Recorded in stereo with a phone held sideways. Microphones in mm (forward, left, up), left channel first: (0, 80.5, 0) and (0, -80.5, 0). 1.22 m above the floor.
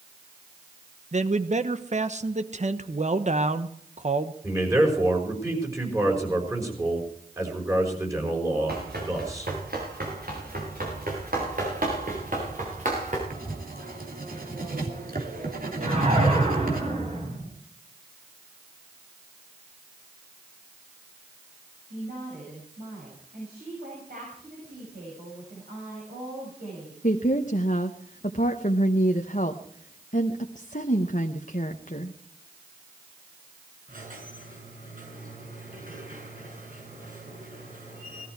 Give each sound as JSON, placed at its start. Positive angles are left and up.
{"t": 1.1, "sound": "a man speaking", "side_deg": -45, "distance_m": 1.1}
{"t": 4.4, "sound": "a man speaking", "side_deg": -20, "distance_m": 5.5}
{"t": 8.7, "sound": "running footsteps", "side_deg": -80, "distance_m": 9.0}
{"t": 13.3, "sound": "writing", "side_deg": -65, "distance_m": 3.0}
{"t": 15.8, "sound": "a whoosh", "side_deg": -40, "distance_m": 5.0}
{"t": 21.9, "sound": "a woman speaking", "side_deg": -75, "distance_m": 6.5}
{"t": 27.0, "sound": "a woman speaking", "side_deg": 55, "distance_m": 1.0}
{"t": 33.9, "sound": "a squeak", "side_deg": -60, "distance_m": 6.5}